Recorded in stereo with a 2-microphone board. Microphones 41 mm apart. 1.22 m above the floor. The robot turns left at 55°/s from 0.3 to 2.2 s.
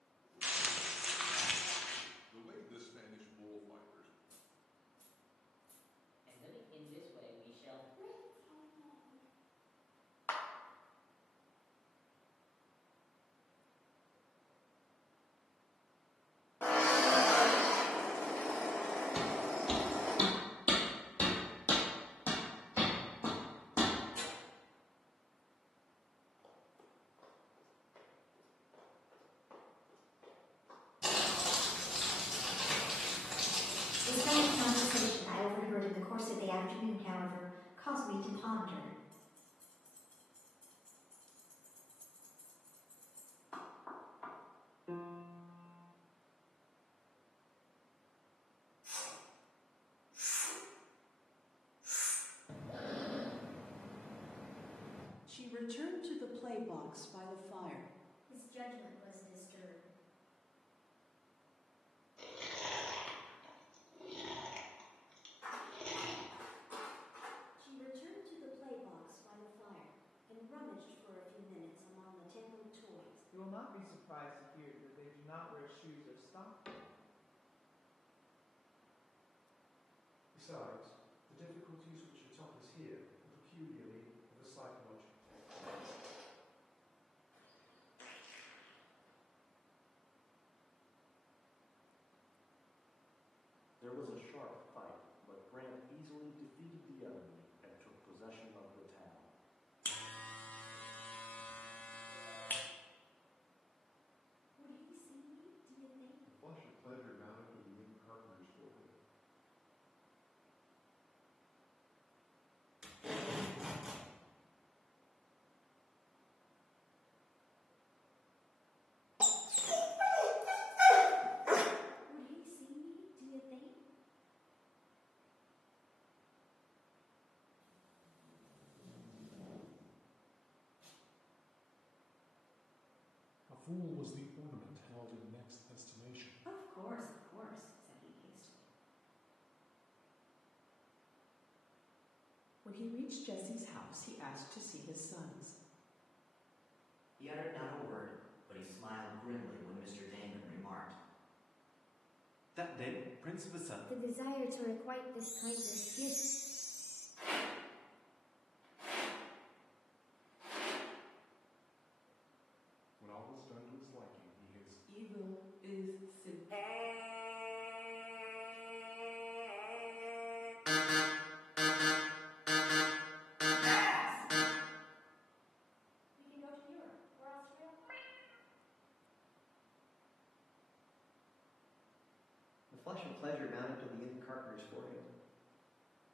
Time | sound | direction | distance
0.4 | crumpling | 135° right | 0.7 m
2.3 | a man speaking | 15° right (ahead or behind) | 1.2 m
4.3 | a dropped coin | 55° left (ahead or behind) | 2 m
6.3 | a man speaking | 30° left (ahead or behind) | 1.5 m
8.0 | a child speaking | 45° left (ahead or behind) | 3 m
10.3 | a clap | 65° left (ahead or behind) | 0.7 m
16.6 | a drill | 75° left (ahead or behind) | 1.5 m
19.1 | footsteps | centre (ahead or behind) | 1.2 m
24.1 | tearing paper | 50° left (ahead or behind) | 2.5 m
26.4 | running footsteps | 10° left (ahead or behind) | 1.8 m
31.0 | crumpling | 5° right (ahead or behind) | 2 m
34.1 | a woman speaking | 75° left (ahead or behind) | 2.5 m
39.1 | keys jangling | 25° left (ahead or behind) | 0.9 m
43.5 | knocking | 25° left (ahead or behind) | 2.5 m
44.9 | a piano | 50° right (ahead or behind) | 0.5 m
48.9 | a whoosh | 40° left (ahead or behind) | 2.0 m
52.5 | breathing | 30° left (ahead or behind) | 1.1 m
55.3 | a woman speaking | 15° left (ahead or behind) | 0.9 m
58.3 | a woman speaking | 85° left | 2.5 m
62.2 | chewing | 20° left (ahead or behind) | 1.0 m
65.4 | footsteps | 50° left (ahead or behind) | 3 m
67.6 | a woman speaking | 40° left (ahead or behind) | 2.5 m
73.3 | a woman speaking | 65° left (ahead or behind) | 0.6 m
76.7 | a cupboard door | 15° left (ahead or behind) | 0.9 m
80.3 | a man speaking | 10° left (ahead or behind) | 2.5 m
85.2 | a squeak | 15° right (ahead or behind) | 1.5 m
87.3 | a bird | 55° left (ahead or behind) | 0.9 m
93.8 | a man speaking | 30° left (ahead or behind) | 1.2 m
99.8 | a buzzer | 45° left (ahead or behind) | 0.6 m
104.6 | a woman speaking | 85° left | 1.3 m
106.2 | a man speaking | 45° left (ahead or behind) | 1.1 m
112.8 | tape being pulled | 15° right (ahead or behind) | 1.9 m
119.2 | a dog barking | 30° right (ahead or behind) | 0.6 m
122.1 | a woman speaking | 50° left (ahead or behind) | 1.9 m
127.6 | tape being pulled | 30° right (ahead or behind) | 0.8 m
133.5 | a man speaking | 35° right (ahead or behind) | 0.7 m
136.4 | a woman speaking | 10° left (ahead or behind) | 1.0 m
142.7 | a woman speaking | 45° left (ahead or behind) | 0.9 m
147.2 | a man speaking | 30° left (ahead or behind) | 2.5 m
152.6 | a man speaking | 10° left (ahead or behind) | 0.9 m
153.9 | a woman speaking | 75° left (ahead or behind) | 0.6 m
155.2 | a chime | 20° right (ahead or behind) | 0.9 m
157.2 | a rattle | 30° left (ahead or behind) | 2.0 m
163.0 | a man speaking | 35° left (ahead or behind) | 0.7 m
164.9 | a woman speaking | 30° left (ahead or behind) | 1.3 m
166.5 | singing | 40° left (ahead or behind) | 0.6 m
170.7 | an alarm | 10° left (ahead or behind) | 1.2 m
173.5 | a shout | 20° left (ahead or behind) | 1.2 m
176.2 | a woman speaking | 80° left | 3 m
177.8 | a cat meowing | 30° right (ahead or behind) | 0.8 m
182.7 | a man speaking | 35° left (ahead or behind) | 1.2 m